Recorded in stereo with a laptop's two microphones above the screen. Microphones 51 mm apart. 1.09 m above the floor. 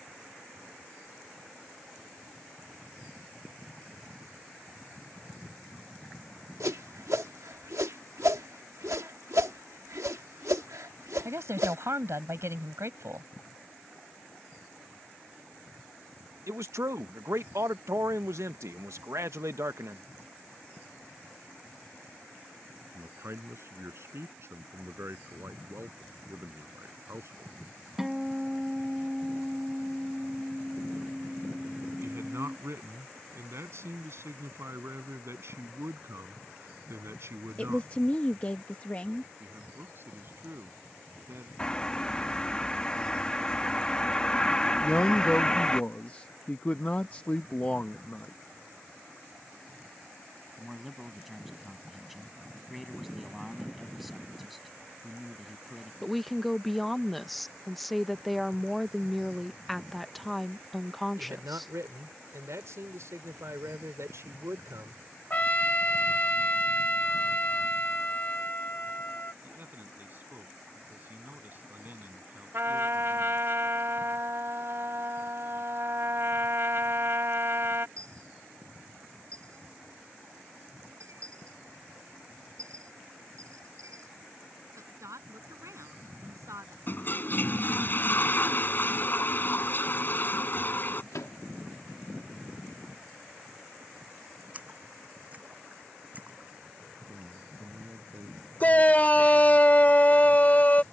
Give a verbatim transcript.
I guess there's no harm done by getting him grateful. It was true. The great auditorium was empty and was gradually darkening. From the kindness of your speech and from the very polite welcome given you by his household, he had not written, and that seemed to signify rather that she would come than that she would not. It was to me you gave this ring. He had books, it is true. That young though he was, he could not sleep long at night. More liberal the terms of comprehension, greater was the alarm of every separatist who knew that he could. But we can go beyond this and say that they are more than merely, at that time, unconscious. He had not written, and that seemed to signify rather that she would come. He evidently spoke because he noticed Olenin felt Dot looked around and saw that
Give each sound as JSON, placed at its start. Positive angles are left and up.
{"t": 6.6, "sound": "a whoosh", "side_deg": -75}
{"t": 11.2, "sound": "a woman speaking", "side_deg": -60}
{"t": 16.5, "sound": "a man speaking", "side_deg": -70}
{"t": 22.9, "sound": "a man speaking", "side_deg": -55}
{"t": 28.0, "sound": "a guitar", "side_deg": -5}
{"t": 32.0, "sound": "a man speaking", "side_deg": -55}
{"t": 37.6, "sound": "a woman speaking", "side_deg": 25}
{"t": 39.4, "sound": "a man speaking", "side_deg": -50}
{"t": 41.6, "sound": "a bird", "side_deg": 20}
{"t": 44.8, "sound": "a man speaking", "side_deg": 30}
{"t": 50.6, "sound": "a man speaking", "side_deg": 0}
{"t": 56.0, "sound": "a woman speaking", "side_deg": 0}
{"t": 61.2, "sound": "a man speaking", "side_deg": -70}
{"t": 65.3, "sound": "a trumpet", "side_deg": 35}
{"t": 69.4, "sound": "a man speaking", "side_deg": -35}
{"t": 72.5, "sound": "a trumpet", "side_deg": -55}
{"t": 78.0, "sound": "a dropped coin", "side_deg": -85}
{"t": 84.8, "sound": "a woman speaking", "side_deg": -80}
{"t": 86.9, "sound": "a toilet flushing", "side_deg": 45}
{"t": 91.1, "sound": "a microwave", "side_deg": 85}
{"t": 94.5, "sound": "a splash", "side_deg": -35}
{"t": 97.1, "sound": "a man speaking", "side_deg": -70}
{"t": 98.6, "sound": "a shout", "side_deg": 35}